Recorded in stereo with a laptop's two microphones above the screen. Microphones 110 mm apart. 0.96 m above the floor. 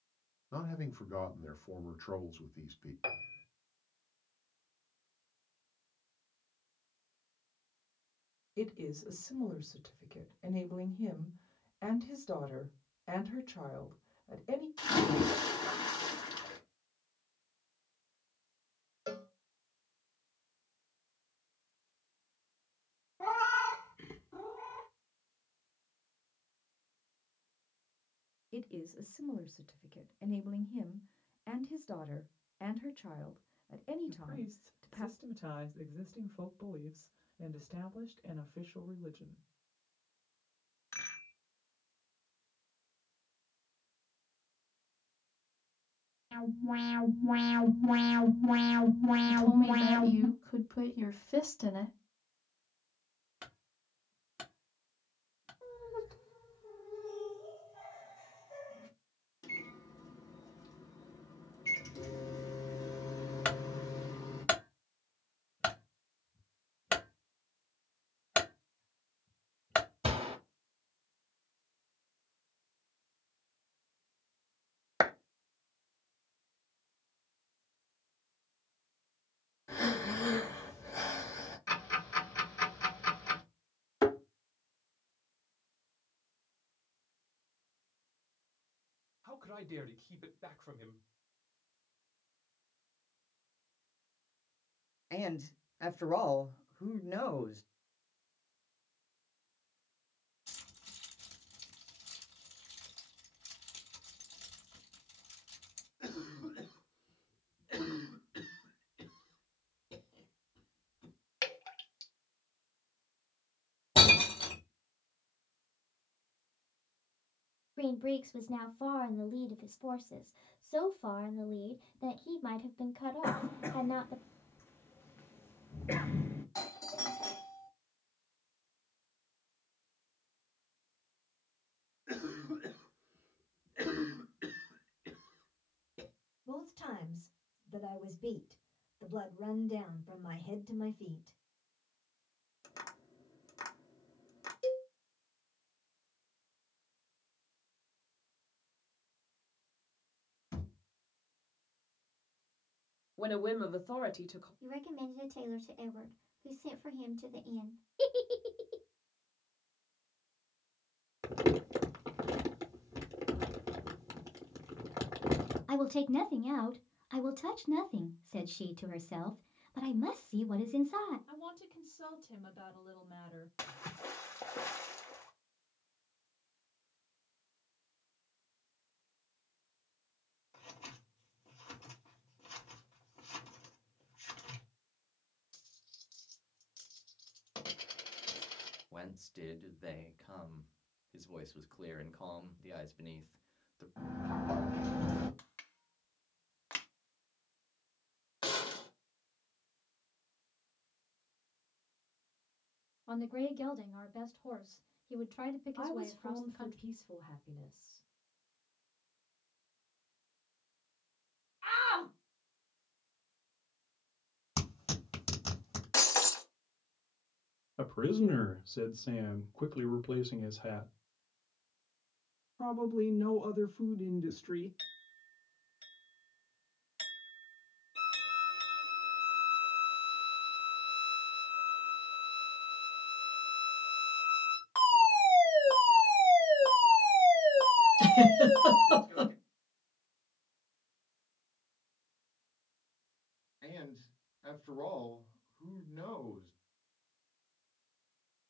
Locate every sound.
0.5 s a man speaking: 25° left (ahead or behind), 0.7 m
3.0 s a piano: 45° right (ahead or behind), 0.6 m
8.6 s a woman speaking: 30° left (ahead or behind), 1.4 m
14.8 s a splash: 40° left (ahead or behind), 1.4 m
19.1 s a cowbell: 35° right (ahead or behind), 0.8 m
23.2 s a cat meowing: 20° left (ahead or behind), 0.6 m
28.5 s a woman speaking: 10° left (ahead or behind), 0.5 m
34.1 s a woman speaking: 20° right (ahead or behind), 0.8 m
40.9 s a rattle: 25° left (ahead or behind), 1.3 m
46.3 s an alarm: 55° left (ahead or behind), 1.8 m
49.3 s a woman speaking: 25° left (ahead or behind), 0.8 m
53.4 s a clunk: 10° right (ahead or behind), 1.1 m
55.6 s laughter: 30° left (ahead or behind), 1.4 m
59.4 s a microwave: 35° left (ahead or behind), 0.8 m
63.5 s a clunk: 10° left (ahead or behind), 1.2 m
70.0 s a gunshot: 60° right (ahead or behind), 0.8 m
75.0 s a clap: 35° right (ahead or behind), 0.6 m
79.7 s breathing: 25° left (ahead or behind), 0.9 m
81.7 s ticking: 25° left (ahead or behind), 1.3 m
84.0 s a thud: 35° left (ahead or behind), 1.1 m
89.2 s a man speaking: 30° right (ahead or behind), 0.8 m
95.1 s a man speaking: 25° left (ahead or behind), 0.5 m
100.5 s keys jangling: 70° left (ahead or behind), 1.6 m
106.0 s a cough: 50° left (ahead or behind), 1.6 m
111.4 s dripping: 35° left (ahead or behind), 0.9 m
114.0 s breaking glass: 55° left (ahead or behind), 1.6 m
117.8 s a woman speaking: 45° left (ahead or behind), 0.7 m
123.2 s a cough: 20° left (ahead or behind), 0.6 m
126.5 s a doorbell: 30° left (ahead or behind), 0.7 m
132.1 s a cough: 20° right (ahead or behind), 0.7 m
136.5 s a woman speaking: 55° left (ahead or behind), 1.2 m
142.6 s tapping: 35° left (ahead or behind), 0.9 m
144.6 s a cowbell: 50° left (ahead or behind), 1.4 m
150.5 s a thud: 25° left (ahead or behind), 1.6 m
153.2 s a woman speaking: 35° left (ahead or behind), 0.9 m
154.6 s a woman speaking: 25° right (ahead or behind), 0.8 m
158.0 s a giggle: 5° left (ahead or behind), 0.8 m
161.2 s crumpling: 30° right (ahead or behind), 0.7 m
165.7 s a woman speaking: 10° left (ahead or behind), 0.6 m
171.3 s a woman speaking: 55° left (ahead or behind), 1.1 m
173.6 s a splash: 25° left (ahead or behind), 0.7 m
180.5 s scissors: 75° left (ahead or behind), 1.0 m
185.5 s a dropped coin: 45° left (ahead or behind), 1.1 m
188.9 s a man speaking: centre (ahead or behind), 0.6 m
194.0 s a sliding door: 20° right (ahead or behind), 1.0 m
195.4 s crushing: 20° left (ahead or behind), 0.7 m
198.4 s a gunshot: 50° left (ahead or behind), 0.9 m
203.1 s a woman speaking: 35° left (ahead or behind), 0.8 m
205.8 s a woman speaking: 45° left (ahead or behind), 1.0 m
211.6 s a shout: 70° left (ahead or behind), 1.3 m
214.6 s tearing paper: 65° left (ahead or behind), 1.6 m
215.9 s breaking glass: 30° left (ahead or behind), 0.9 m
217.8 s a man speaking: 45° left (ahead or behind), 0.9 m
222.6 s a woman speaking: 75° left (ahead or behind), 1.3 m
224.8 s a clink: 50° left (ahead or behind), 1.3 m
227.9 s a violin: 60° left (ahead or behind), 1.0 m
234.8 s a fire alarm: 15° left (ahead or behind), 1.2 m
238.0 s a giggle: 45° left (ahead or behind), 1.5 m
243.6 s a man speaking: 30° left (ahead or behind), 1.5 m